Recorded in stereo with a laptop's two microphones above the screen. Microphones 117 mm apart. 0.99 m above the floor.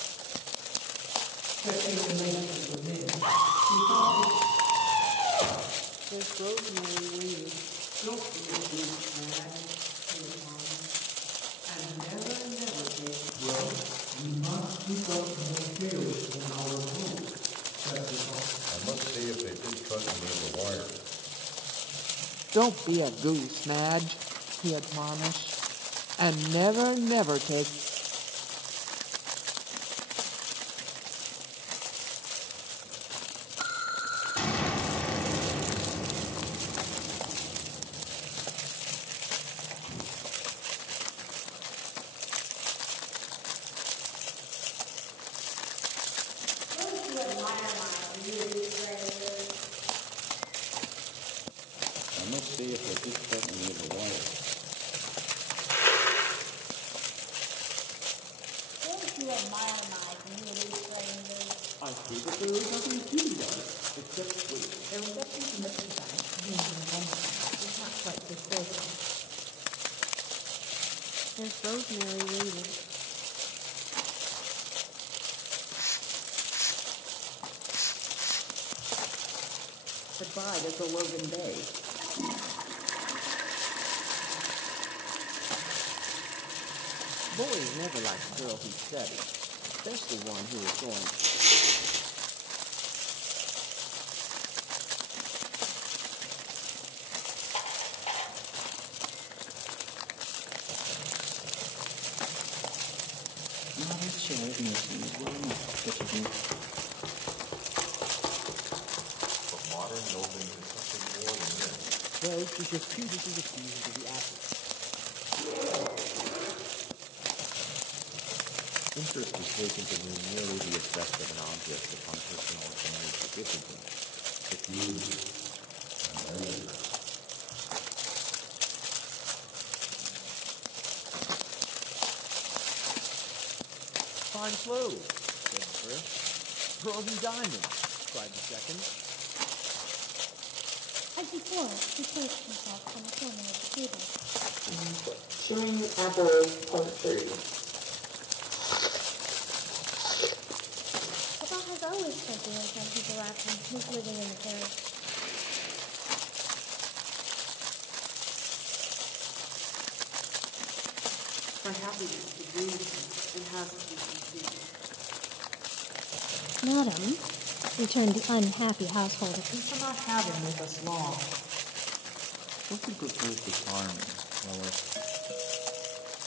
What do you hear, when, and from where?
1.5 s a woman speaking: 65° left (ahead or behind), 9.5 m
3.2 s a scream: 65° left (ahead or behind), 3.5 m
6.1 s a woman speaking: 60° right (ahead or behind), 2.5 m
8.0 s a woman speaking: 60° left (ahead or behind), 8 m
13.4 s a man speaking: 45° left (ahead or behind), 9.5 m
18.7 s a man speaking: 20° left (ahead or behind), 5.5 m
22.5 s a woman speaking: 45° right (ahead or behind), 0.6 m
33.6 s an explosion: 15° left (ahead or behind), 5 m
39.8 s a gunshot: 70° left (ahead or behind), 1.9 m
46.7 s a woman speaking: 50° left (ahead or behind), 9.5 m
52.2 s a man speaking: 80° right, 2 m
55.6 s crushing: 20° left (ahead or behind), 2.5 m
58.8 s a woman speaking: 50° right (ahead or behind), 2 m
61.8 s a woman speaking: 60° left (ahead or behind), 2.5 m
64.9 s a woman speaking: 25° left (ahead or behind), 5 m
71.4 s a woman speaking: 20° left (ahead or behind), 1.3 m
75.7 s a hiss: 25° left (ahead or behind), 1.0 m
80.2 s a woman speaking: 30° left (ahead or behind), 2.5 m
82.0 s a toilet flushing: 10° right (ahead or behind), 4 m
87.3 s a woman speaking: 40° right (ahead or behind), 1.0 m
91.2 s an explosion: 75° right (ahead or behind), 1.7 m
97.5 s dishes clattering: 75° left (ahead or behind), 2.0 m
103.8 s a man speaking: 45° right (ahead or behind), 1.7 m
105.3 s running footsteps: 10° right (ahead or behind), 1.3 m; by 109.4 s 55° left (ahead or behind), 2.5 m
109.5 s a man speaking: 35° left (ahead or behind), 5 m
112.2 s a man speaking: 20° left (ahead or behind), 0.9 m
115.3 s a zipper: 80° left, 6 m
119.0 s a man speaking: 50° left (ahead or behind), 1.1 m
124.7 s a man speaking: 80° left, 5 m
131.1 s a microwave: 30° right (ahead or behind), 0.8 m
134.3 s a man speaking: 10° left (ahead or behind), 0.8 m
141.2 s a woman speaking: 70° right (ahead or behind), 1.7 m
144.7 s chewing: 35° left (ahead or behind), 0.7 m
151.4 s a woman speaking: 35° left (ahead or behind), 1.1 m
155.0 s tearing paper: 65° left (ahead or behind), 10 m
161.6 s a woman speaking: 20° left (ahead or behind), 2.5 m
166.6 s a woman speaking: 50° left (ahead or behind), 0.7 m
169.5 s a woman speaking: 25° left (ahead or behind), 3.5 m
172.7 s a man speaking: 25° left (ahead or behind), 1.1 m
174.9 s a doorbell: 20° right (ahead or behind), 1.2 m